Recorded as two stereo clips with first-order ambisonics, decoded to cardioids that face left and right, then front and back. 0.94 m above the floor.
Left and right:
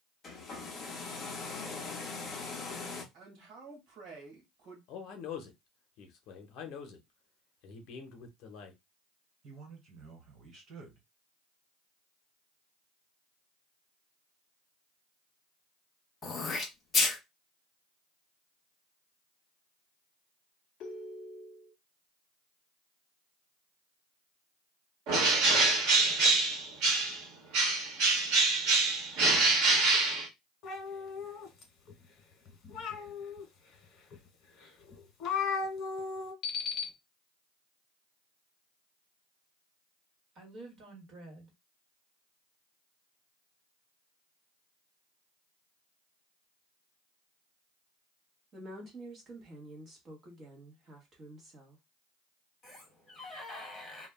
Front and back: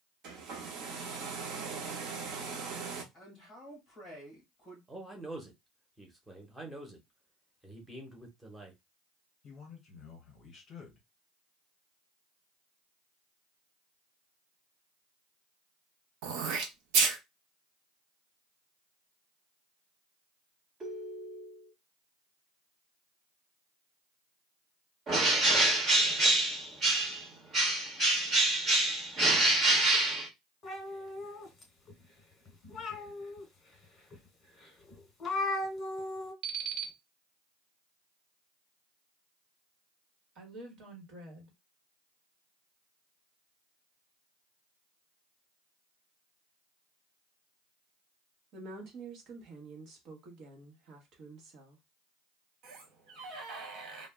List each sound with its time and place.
0.2 s a hair dryer: 150° left, 0.7 m
3.1 s a man speaking: 70° right, 1.2 m
4.9 s a man speaking: 95° left, 0.7 m
9.4 s a man speaking: 50° right, 1.2 m
16.2 s throat clearing: 160° left, 0.7 m
20.8 s a ringtone: 120° left, 0.8 m
25.1 s a bird: 115° right, 1.1 m
30.6 s a cat meowing: 55° left, 0.9 m
36.4 s an alarm clock: 145° left, 0.8 m
40.4 s a woman speaking: 140° right, 1.2 m
48.5 s a woman speaking: 145° right, 1.0 m
52.6 s a squeak: 165° left, 1.5 m